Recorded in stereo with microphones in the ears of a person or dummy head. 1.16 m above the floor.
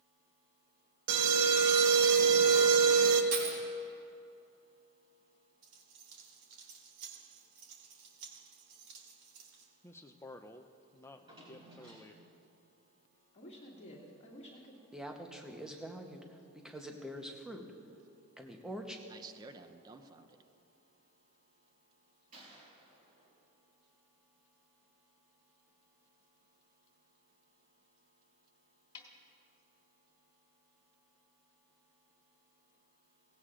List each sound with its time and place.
1.1 s an alarm: 80° right, 1.2 m
3.3 s a dropped coin: 80° right, 3.5 m
5.6 s keys jangling: 70° right (ahead or behind), 2.5 m
9.8 s a man speaking: 10° left (ahead or behind), 0.6 m
11.1 s a drawer: 30° right (ahead or behind), 3 m
13.3 s a woman speaking: 35° left (ahead or behind), 2.5 m
14.9 s a woman speaking: 5° right (ahead or behind), 0.9 m
19.1 s a man speaking: 20° right (ahead or behind), 0.7 m
22.3 s a gunshot: 35° right (ahead or behind), 4.5 m
28.9 s a snare drum: 25° left (ahead or behind), 1.7 m